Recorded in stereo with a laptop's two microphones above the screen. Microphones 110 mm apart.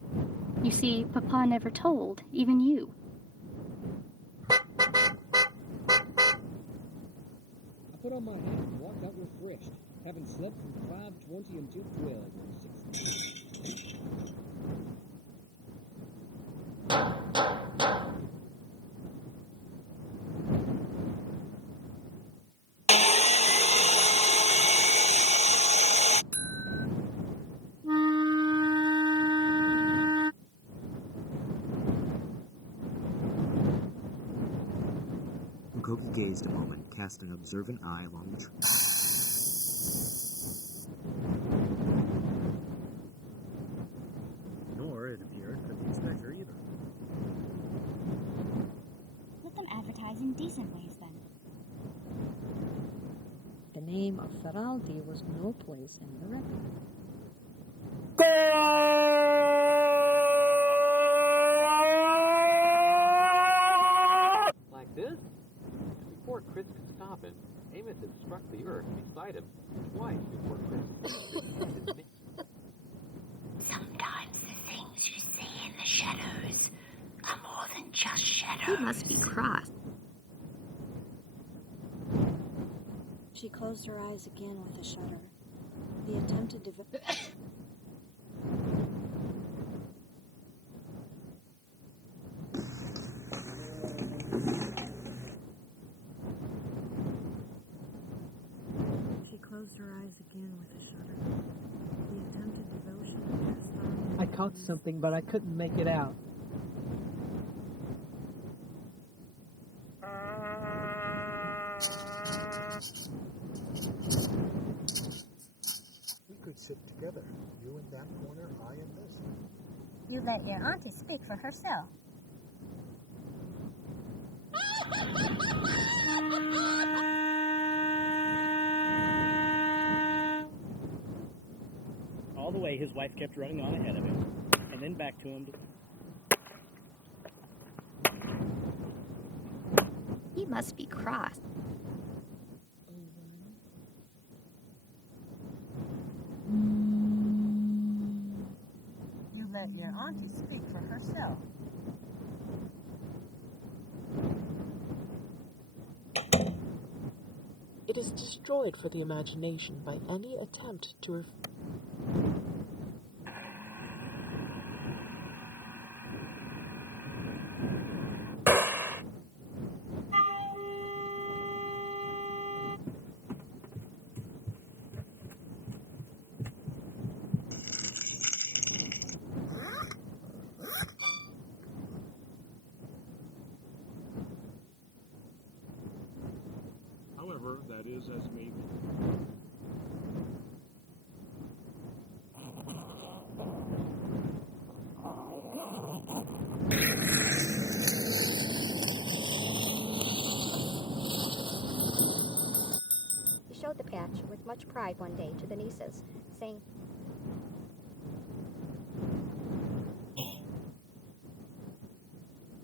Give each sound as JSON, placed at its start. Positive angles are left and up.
{"t": 0.6, "sound": "a woman speaking", "side_deg": -15}
{"t": 4.4, "sound": "a car horn", "side_deg": -35}
{"t": 7.9, "sound": "a man speaking", "side_deg": 75}
{"t": 12.9, "sound": "a rattle", "side_deg": 75}
{"t": 16.9, "sound": "a gunshot", "side_deg": -45}
{"t": 22.9, "sound": "sawing", "side_deg": 80}
{"t": 26.3, "sound": "a buzzer", "side_deg": 15}
{"t": 27.8, "sound": "a flute", "side_deg": -40}
{"t": 35.7, "sound": "a man speaking", "side_deg": 30}
{"t": 38.6, "sound": "a hiss", "side_deg": -35}
{"t": 44.7, "sound": "a man speaking", "side_deg": -25}
{"t": 49.4, "sound": "a woman speaking", "side_deg": -70}
{"t": 53.7, "sound": "a woman speaking", "side_deg": 50}
{"t": 58.2, "sound": "a shout", "side_deg": -15}
{"t": 64.7, "sound": "a man speaking", "side_deg": 15}
{"t": 71.0, "sound": "a giggle", "side_deg": -45}
{"t": 73.6, "sound": "whispering", "side_deg": -10}
{"t": 78.7, "sound": "a woman speaking", "side_deg": 0}
{"t": 83.3, "sound": "a woman speaking", "side_deg": 55}
{"t": 86.9, "sound": "a sneeze", "side_deg": -5}
{"t": 92.5, "sound": "footsteps", "side_deg": -25}
{"t": 99.2, "sound": "a woman speaking", "side_deg": 20}
{"t": 104.2, "sound": "a man speaking", "side_deg": -40}
{"t": 110.0, "sound": "a trumpet", "side_deg": 20}
{"t": 111.8, "sound": "writing", "side_deg": 40}
{"t": 116.3, "sound": "a man speaking", "side_deg": -35}
{"t": 120.1, "sound": "a woman speaking", "side_deg": 30}
{"t": 124.5, "sound": "laughter", "side_deg": -50}
{"t": 126.0, "sound": "a flute", "side_deg": 65}
{"t": 132.4, "sound": "a man speaking", "side_deg": -20}
{"t": 134.5, "sound": "hammering", "side_deg": 15}
{"t": 140.4, "sound": "a woman speaking", "side_deg": 5}
{"t": 142.9, "sound": "a woman speaking", "side_deg": 65}
{"t": 146.5, "sound": "a pop", "side_deg": 50}
{"t": 149.3, "sound": "a woman speaking", "side_deg": 30}
{"t": 156.2, "sound": "a door slam", "side_deg": 90}
{"t": 157.9, "sound": "a woman speaking", "side_deg": 50}
{"t": 161.4, "sound": "a clap", "side_deg": -35}
{"t": 163.3, "sound": "a blender", "side_deg": -20}
{"t": 168.5, "sound": "a gunshot", "side_deg": -20}
{"t": 170.1, "sound": "a flute", "side_deg": -85}
{"t": 172.9, "sound": "a cupboard door", "side_deg": -20}
{"t": 177.5, "sound": "crumpling", "side_deg": 20}
{"t": 179.5, "sound": "a zipper", "side_deg": 30}
{"t": 181.0, "sound": "a violin", "side_deg": -50}
{"t": 187.2, "sound": "a man speaking", "side_deg": 65}
{"t": 192.3, "sound": "a zipper", "side_deg": -15}
{"t": 196.7, "sound": "footsteps", "side_deg": -10}
{"t": 201.8, "sound": "a bell", "side_deg": 50}
{"t": 203.5, "sound": "a woman speaking", "side_deg": -5}
{"t": 210.2, "sound": "a clunk", "side_deg": -60}